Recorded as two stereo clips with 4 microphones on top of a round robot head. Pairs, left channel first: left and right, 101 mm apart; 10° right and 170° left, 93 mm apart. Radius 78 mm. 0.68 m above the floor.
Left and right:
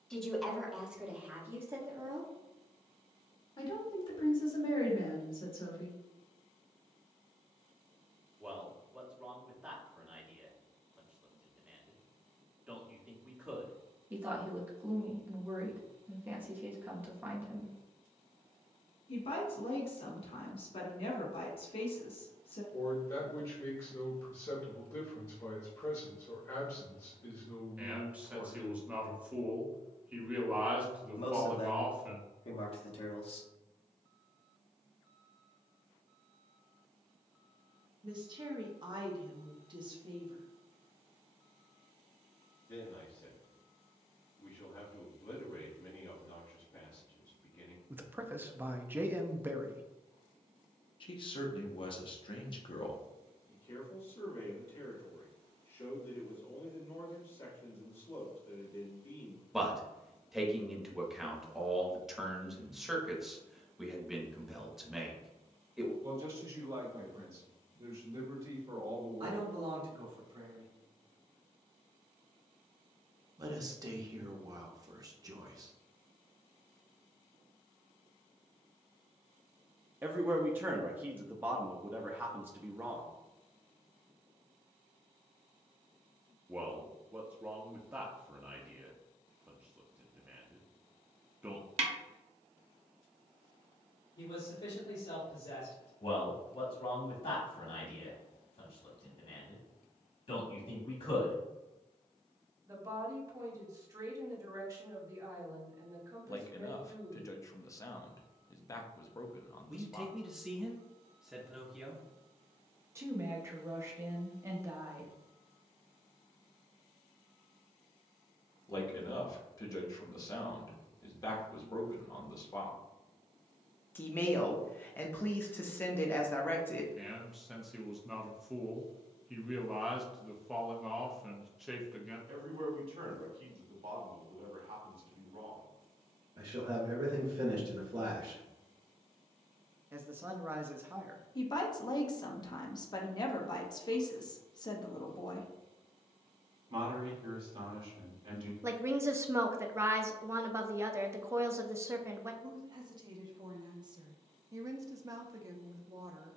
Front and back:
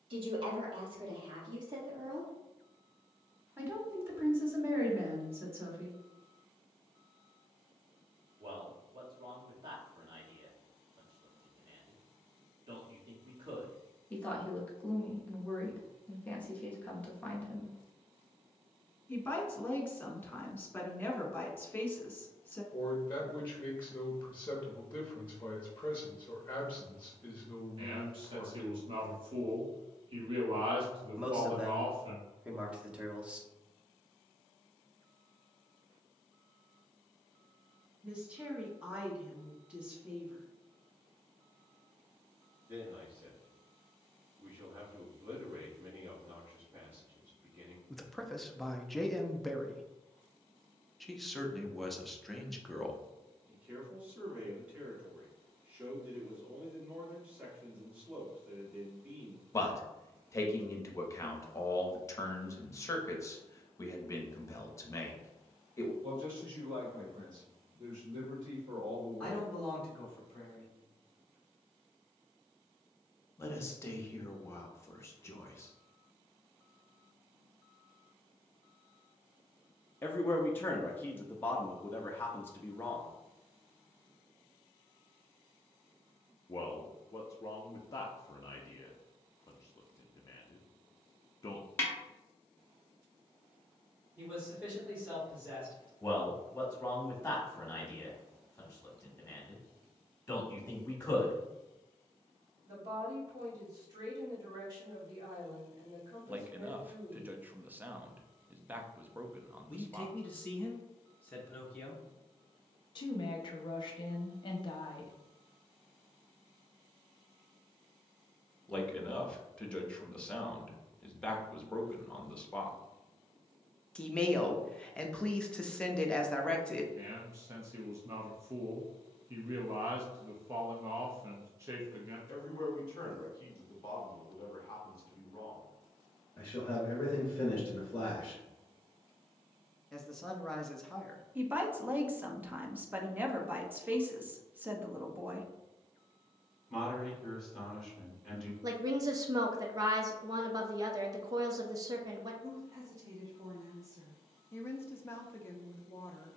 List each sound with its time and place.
0.1 s a woman speaking: 170° left, 1.7 m; by 2.3 s 135° right, 1.5 m
3.6 s a woman speaking: 110° left, 2.0 m
8.4 s a man speaking: 165° right, 1.5 m
14.1 s a woman speaking: 55° right, 0.9 m
19.1 s a woman speaking: 60° left, 1.5 m
22.7 s a man speaking: 50° left, 1.0 m
27.8 s a man speaking: 165° right, 1.6 m
31.2 s a man speaking: 95° left, 1.3 m
38.0 s a woman speaking: 115° right, 1.1 m
42.7 s a man speaking: 120° left, 1.3 m
47.9 s a man speaking: 90° right, 0.5 m
51.0 s a man speaking: 80° left, 0.8 m
53.5 s a man speaking: 100° left, 1.6 m
59.5 s a man speaking: 10° right, 0.9 m
66.0 s a man speaking: 125° right, 2 m
69.2 s a man speaking: 85° right, 1.2 m
73.4 s a man speaking: 55° right, 0.8 m
80.0 s a man speaking: 45° right, 0.6 m
86.5 s a man speaking: 30° right, 0.5 m
91.8 s a snare drum: 75° right, 0.8 m
94.2 s a man speaking: 100° left, 2 m
96.0 s a man speaking: 65° left, 1.4 m
102.7 s a woman speaking: 140° right, 2 m
106.3 s a man speaking: 115° left, 0.6 m
109.7 s a man speaking: 20° right, 0.8 m
113.0 s a woman speaking: 30° right, 0.8 m
118.7 s a man speaking: 60° left, 1.1 m
124.0 s a woman speaking: 50° left, 0.8 m
127.0 s a man speaking: 175° right, 0.7 m
132.3 s a man speaking: 65° right, 1.5 m
136.4 s a man speaking: 70° right, 1.2 m
139.9 s a man speaking: 80° right, 0.6 m
141.3 s a woman speaking: 110° left, 0.9 m
146.7 s a man speaking: 90° right, 1.7 m
148.6 s a woman speaking: 150° right, 0.7 m
152.4 s a woman speaking: 135° right, 1.0 m
154.5 s a woman speaking: 55° right, 0.6 m